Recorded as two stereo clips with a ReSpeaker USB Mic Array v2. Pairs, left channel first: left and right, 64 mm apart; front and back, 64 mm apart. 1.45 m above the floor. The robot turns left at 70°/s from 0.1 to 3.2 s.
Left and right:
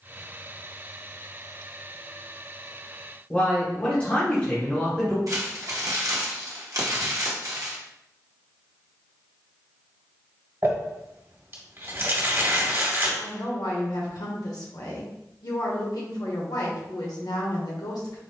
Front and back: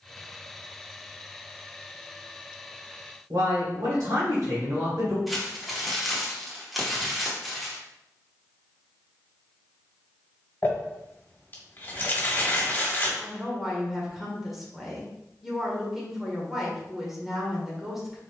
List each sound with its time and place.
3.3 s a man speaking: 160° left, 1.5 m
5.3 s crumpling: 90° right, 1.0 m
10.6 s crumpling: 50° right, 1.7 m
13.2 s a woman speaking: 95° left, 1.3 m